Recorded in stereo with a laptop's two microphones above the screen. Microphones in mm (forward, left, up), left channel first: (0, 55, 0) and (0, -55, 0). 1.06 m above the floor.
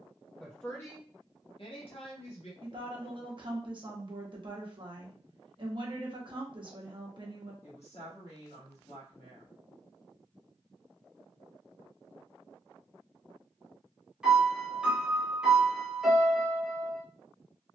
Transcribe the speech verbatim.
But Ferdy, anytime he's been... He thought of the little compass on board the Butterfly and wondered if a compass would help anyone. It was Savareen on his black mare.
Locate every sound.
0.4 s a woman speaking: centre (ahead or behind), 0.6 m; by 2.5 s 60° left (ahead or behind), 1.2 m
2.6 s a woman speaking: 50° right (ahead or behind), 0.9 m
7.6 s a woman speaking: 75° left (ahead or behind), 1.6 m
14.2 s a piano: 10° right (ahead or behind), 1.0 m